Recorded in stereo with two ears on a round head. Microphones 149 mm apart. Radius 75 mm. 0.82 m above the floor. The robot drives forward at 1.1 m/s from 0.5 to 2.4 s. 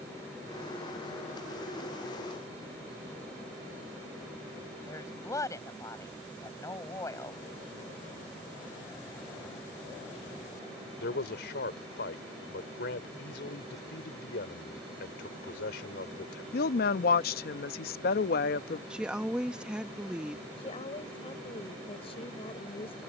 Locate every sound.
4.9 s a woman speaking: 20° left (ahead or behind)
11.0 s a man speaking: 70° left (ahead or behind)
16.5 s a woman speaking: 60° left (ahead or behind)
18.9 s a woman speaking: 5° right (ahead or behind)
20.6 s a woman speaking: 35° left (ahead or behind)